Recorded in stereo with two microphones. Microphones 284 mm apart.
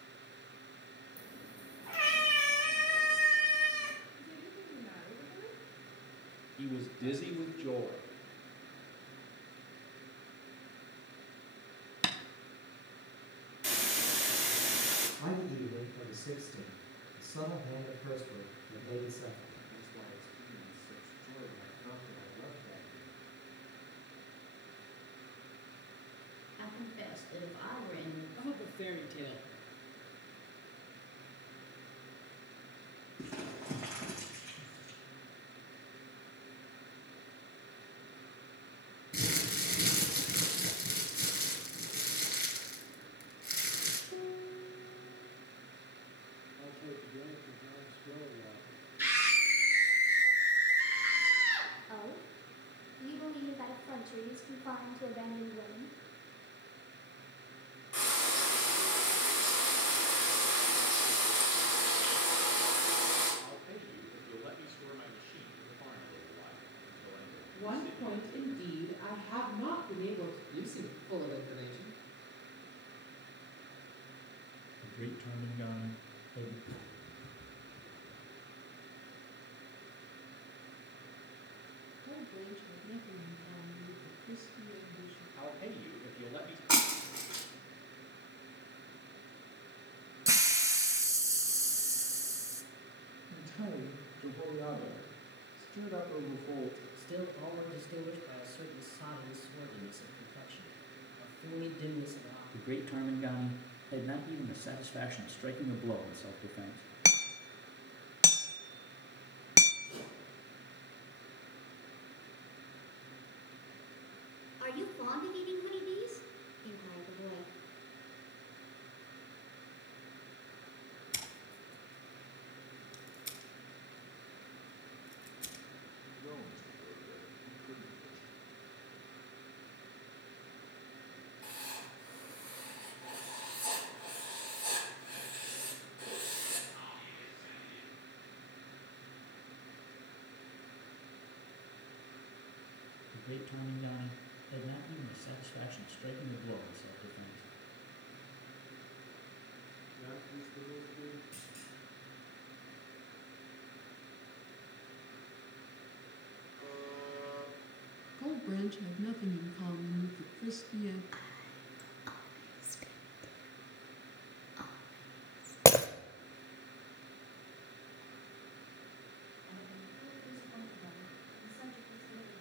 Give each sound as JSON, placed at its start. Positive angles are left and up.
{"t": 1.2, "sound": "a cat meowing", "side_deg": -35, "distance_m": 2.0}
{"t": 4.2, "sound": "a woman speaking", "side_deg": 0, "distance_m": 4.0}
{"t": 6.6, "sound": "a man speaking", "side_deg": 0, "distance_m": 2.5}
{"t": 12.0, "sound": "tapping", "side_deg": -70, "distance_m": 0.8}
{"t": 13.6, "sound": "a hiss", "side_deg": -45, "distance_m": 2.5}
{"t": 15.2, "sound": "a man speaking", "side_deg": 60, "distance_m": 4.0}
{"t": 19.7, "sound": "a man speaking", "side_deg": -40, "distance_m": 4.5}
{"t": 26.6, "sound": "a woman speaking", "side_deg": 40, "distance_m": 3.0}
{"t": 28.4, "sound": "a man speaking", "side_deg": 25, "distance_m": 1.2}
{"t": 33.2, "sound": "crumpling", "side_deg": -10, "distance_m": 5.0}
{"t": 39.1, "sound": "crumpling", "side_deg": 30, "distance_m": 1.9}
{"t": 44.1, "sound": "a piano", "side_deg": -25, "distance_m": 5.0}
{"t": 46.6, "sound": "a man speaking", "side_deg": -35, "distance_m": 1.6}
{"t": 49.0, "sound": "a scream", "side_deg": -10, "distance_m": 1.2}
{"t": 51.9, "sound": "a woman speaking", "side_deg": -5, "distance_m": 5.0}
{"t": 57.9, "sound": "frying", "side_deg": 55, "distance_m": 4.0}
{"t": 63.4, "sound": "a man speaking", "side_deg": -65, "distance_m": 3.5}
{"t": 67.5, "sound": "a woman speaking", "side_deg": 20, "distance_m": 2.5}
{"t": 70.5, "sound": "a man speaking", "side_deg": -70, "distance_m": 4.5}
{"t": 74.8, "sound": "a man speaking", "side_deg": 25, "distance_m": 1.8}
{"t": 76.7, "sound": "a bird", "side_deg": 65, "distance_m": 3.0}
{"t": 82.0, "sound": "a woman speaking", "side_deg": -50, "distance_m": 2.5}
{"t": 85.4, "sound": "a man speaking", "side_deg": -25, "distance_m": 2.0}
{"t": 86.7, "sound": "breaking glass", "side_deg": -80, "distance_m": 2.5}
{"t": 90.3, "sound": "a hiss", "side_deg": -10, "distance_m": 0.7}
{"t": 93.3, "sound": "a woman speaking", "side_deg": -55, "distance_m": 6.0}
{"t": 97.0, "sound": "a man speaking", "side_deg": -55, "distance_m": 3.0}
{"t": 102.5, "sound": "a man speaking", "side_deg": -35, "distance_m": 1.5}
{"t": 107.0, "sound": "hammering", "side_deg": -10, "distance_m": 0.8}
{"t": 109.8, "sound": "a whoosh", "side_deg": 60, "distance_m": 2.5}
{"t": 114.6, "sound": "a woman speaking", "side_deg": 25, "distance_m": 1.3}
{"t": 121.1, "sound": "scissors", "side_deg": 30, "distance_m": 1.3}
{"t": 126.2, "sound": "a man speaking", "side_deg": -50, "distance_m": 5.0}
{"t": 131.4, "sound": "writing", "side_deg": -35, "distance_m": 4.5}
{"t": 136.7, "sound": "whispering", "side_deg": 40, "distance_m": 3.0}
{"t": 143.1, "sound": "a man speaking", "side_deg": 55, "distance_m": 2.0}
{"t": 150.0, "sound": "a man speaking", "side_deg": 10, "distance_m": 1.9}
{"t": 151.3, "sound": "a clunk", "side_deg": 55, "distance_m": 5.5}
{"t": 156.6, "sound": "a buzzer", "side_deg": -65, "distance_m": 4.0}
{"t": 158.2, "sound": "a woman speaking", "side_deg": 0, "distance_m": 1.2}
{"t": 161.1, "sound": "whispering", "side_deg": -35, "distance_m": 1.4}
{"t": 165.7, "sound": "breaking glass", "side_deg": 10, "distance_m": 0.5}
{"t": 169.5, "sound": "a woman speaking", "side_deg": -75, "distance_m": 5.0}